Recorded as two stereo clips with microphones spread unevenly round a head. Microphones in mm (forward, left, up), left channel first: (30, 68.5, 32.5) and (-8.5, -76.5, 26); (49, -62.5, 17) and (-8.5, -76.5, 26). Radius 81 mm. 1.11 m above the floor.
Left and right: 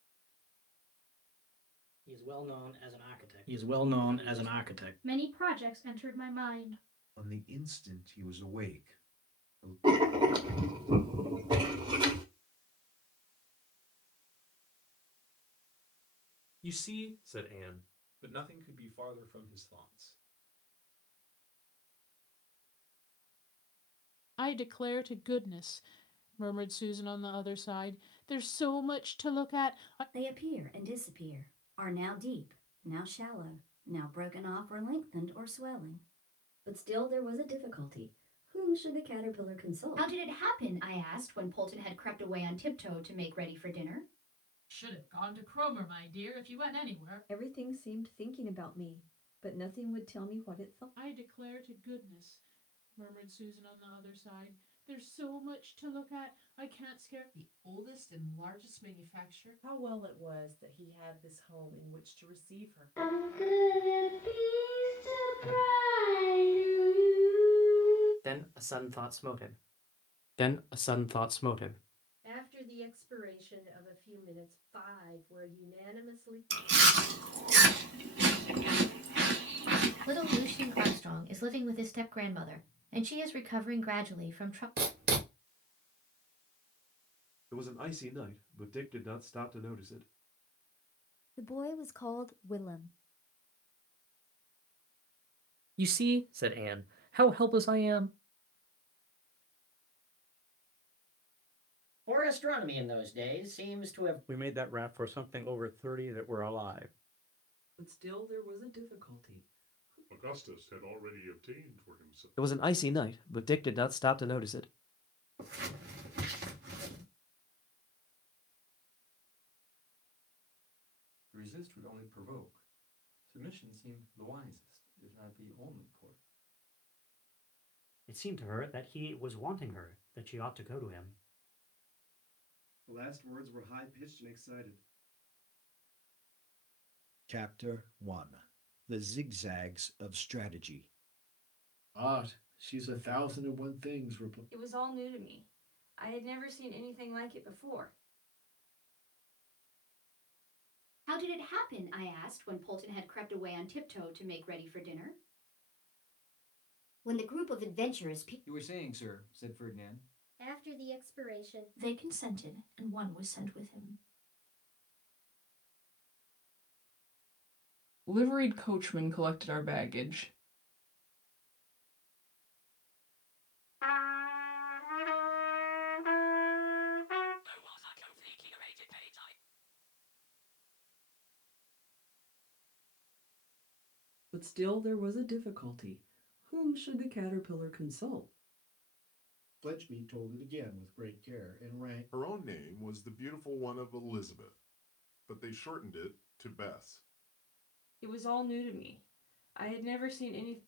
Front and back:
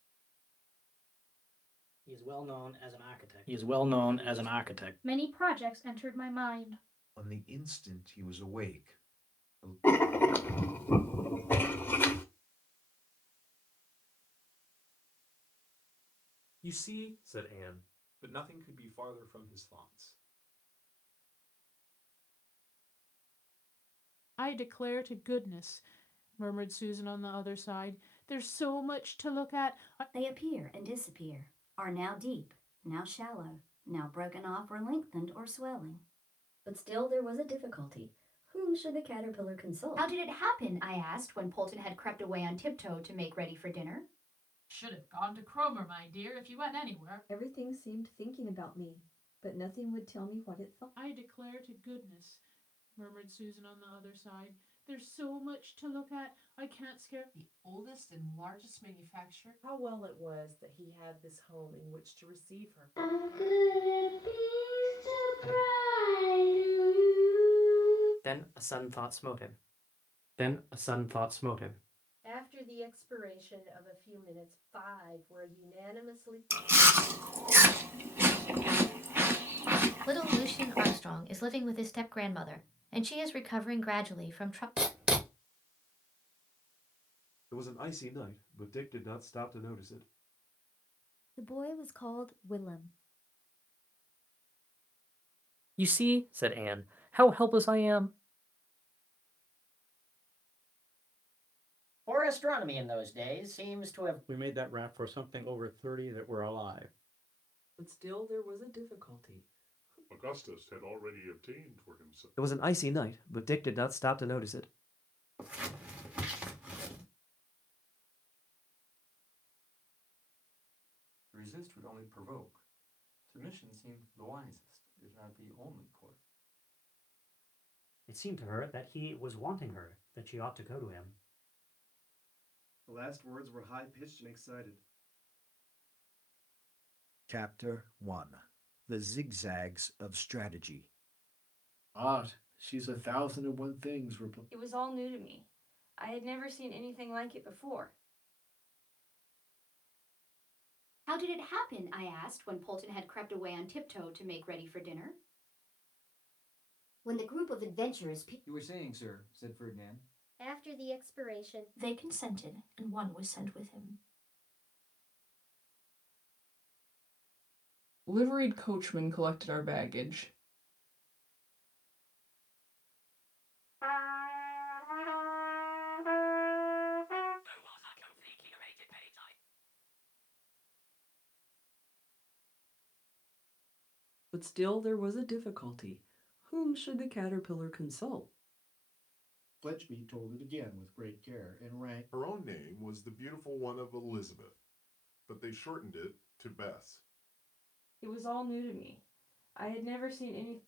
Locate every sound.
2.1 s a man speaking: 130° right, 3.5 m
3.5 s a man speaking: 100° right, 0.9 m
5.0 s a woman speaking: 105° right, 1.8 m
7.2 s a man speaking: 95° right, 1.7 m
9.8 s writing: 45° right, 1.2 m
16.6 s a man speaking: 15° right, 1.2 m
18.2 s a man speaking: 125° right, 1.8 m
24.4 s a woman speaking: 20° left, 0.5 m
30.1 s a woman speaking: 100° right, 3 m
36.7 s a woman speaking: 105° right, 2.5 m
40.0 s a woman speaking: 120° right, 3.5 m
44.7 s a woman speaking: 105° right, 3.5 m
47.3 s a woman speaking: straight ahead, 1.4 m
51.0 s a woman speaking: 110° right, 1.4 m
57.3 s a woman speaking: 105° right, 3.5 m
59.6 s a woman speaking: 135° right, 1.6 m
63.0 s singing: straight ahead, 1.1 m
68.2 s a man speaking: 35° right, 1.0 m
70.4 s a man speaking: 125° left, 0.6 m
72.2 s a woman speaking: 100° right, 2.5 m
76.5 s chewing: 115° right, 1.0 m
80.1 s a woman speaking: 70° right, 1.6 m
84.8 s writing: 90° right, 1.8 m
87.5 s a man speaking: 20° right, 1.0 m
91.4 s a woman speaking: 10° left, 0.6 m
95.8 s a man speaking: 105° right, 0.6 m
102.1 s a man speaking: 130° right, 2.5 m
104.3 s a man speaking: straight behind, 0.6 m
107.8 s a woman speaking: 120° right, 3.5 m
110.1 s a man speaking: 115° right, 3 m
112.4 s a man speaking: 15° left, 0.6 m
115.4 s scissors: 100° right, 2.0 m
121.3 s a man speaking: 125° right, 2.5 m
128.1 s a man speaking: 5° right, 1.2 m
132.9 s a man speaking: 130° right, 3 m
137.3 s a man speaking: 120° right, 0.5 m
141.9 s a man speaking: 110° right, 1.4 m
144.5 s a woman speaking: 100° right, 3 m
151.1 s a woman speaking: 110° right, 3 m
157.1 s a woman speaking: 25° left, 1.5 m
158.5 s a man speaking: 35° left, 1.3 m
160.4 s a woman speaking: 90° right, 1.6 m
161.8 s a woman speaking: 105° right, 2 m
168.1 s a woman speaking: 165° right, 0.9 m
173.8 s a trumpet: 80° left, 0.9 m
177.4 s whispering: 25° left, 0.6 m
184.3 s a woman speaking: 75° right, 1.1 m
189.6 s a man speaking: 105° right, 3.5 m
192.1 s a man speaking: 5° left, 1.2 m
198.0 s a woman speaking: 65° left, 1.1 m